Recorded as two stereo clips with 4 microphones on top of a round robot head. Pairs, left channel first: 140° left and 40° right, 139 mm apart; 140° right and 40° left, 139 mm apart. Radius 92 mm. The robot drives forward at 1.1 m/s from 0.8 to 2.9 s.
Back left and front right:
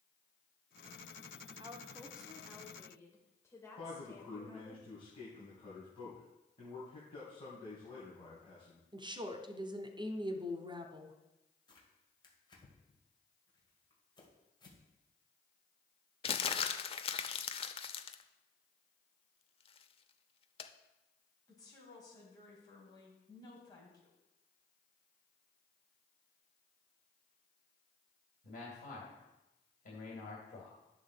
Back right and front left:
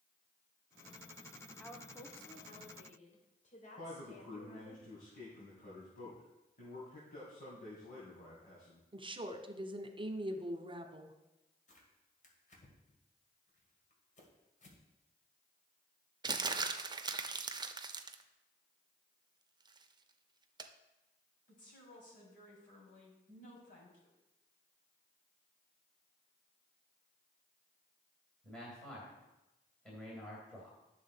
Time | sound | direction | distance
1.6 | a woman speaking | 65° right | 1.1 m
3.8 | a man speaking | 165° right | 2.5 m
8.9 | a woman speaking | 5° left | 1.0 m
11.7 | tearing paper | 165° right | 2 m
16.2 | crumpling | 95° left | 0.6 m
21.5 | a woman speaking | 160° right | 3.5 m
28.4 | a man speaking | 140° left | 2.5 m